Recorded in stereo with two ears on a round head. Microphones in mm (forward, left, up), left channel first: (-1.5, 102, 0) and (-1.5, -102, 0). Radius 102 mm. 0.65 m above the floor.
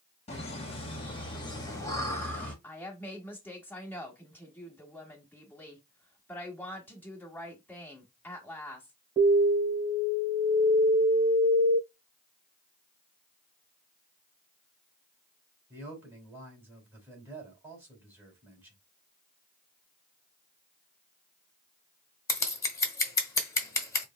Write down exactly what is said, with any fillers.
I have made mistakes, I know, continued the woman feebly, but I want to do the right thing, at last. The opening lines of The Vendetta also deserve mention.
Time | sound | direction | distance
0.3 | laughter | 30° left (ahead or behind) | 1.4 m
2.6 | a woman speaking | 10° left (ahead or behind) | 1.5 m
9.2 | an alarm | 20° right (ahead or behind) | 2.5 m
15.7 | a man speaking | 10° right (ahead or behind) | 2.5 m
22.3 | scissors | 15° left (ahead or behind) | 1.0 m